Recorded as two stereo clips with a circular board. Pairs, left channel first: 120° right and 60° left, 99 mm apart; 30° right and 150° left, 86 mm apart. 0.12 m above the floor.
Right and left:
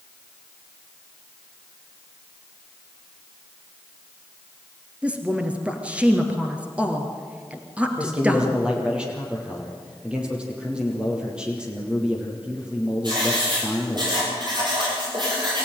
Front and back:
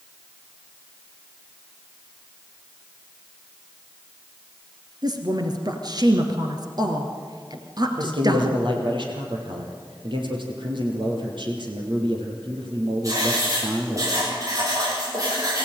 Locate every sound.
5.0 s a woman speaking: 135° left, 2 m
8.0 s a man speaking: 140° left, 5 m
13.0 s writing: 100° left, 9.5 m